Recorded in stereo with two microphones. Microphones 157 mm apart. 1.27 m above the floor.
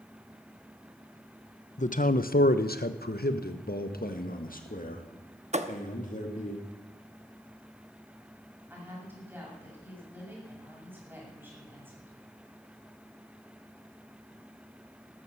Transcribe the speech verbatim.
The town authorities have prohibited ball playing on the square, and there being. I happen to doubt that he is living and on his way, she answered.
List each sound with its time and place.
1.8 s a man speaking: 50° left (ahead or behind), 0.9 m; by 6.5 s 55° left (ahead or behind), 3 m
5.5 s a thud: 45° right (ahead or behind), 0.9 m
8.7 s a woman speaking: 15° right (ahead or behind), 7 m